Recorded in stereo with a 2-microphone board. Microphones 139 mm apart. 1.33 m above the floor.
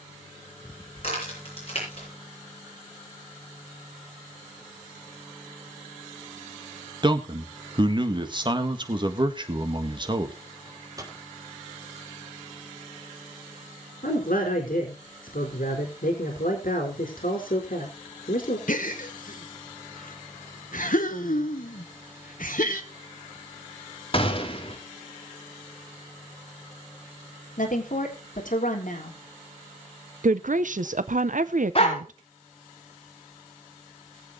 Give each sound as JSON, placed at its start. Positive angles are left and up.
{"t": 1.0, "sound": "a crack", "side_deg": 45, "distance_m": 8.0}
{"t": 7.0, "sound": "a man speaking", "side_deg": -35, "distance_m": 1.6}
{"t": 10.7, "sound": "a microwave", "side_deg": -25, "distance_m": 3.5}
{"t": 14.0, "sound": "a man speaking", "side_deg": 90, "distance_m": 4.0}
{"t": 18.7, "sound": "a gasp", "side_deg": 75, "distance_m": 1.3}
{"t": 24.1, "sound": "a gunshot", "side_deg": 40, "distance_m": 2.0}
{"t": 27.6, "sound": "a woman speaking", "side_deg": 70, "distance_m": 3.5}
{"t": 30.2, "sound": "a woman speaking", "side_deg": -65, "distance_m": 0.5}
{"t": 31.8, "sound": "a dog barking", "side_deg": 45, "distance_m": 4.5}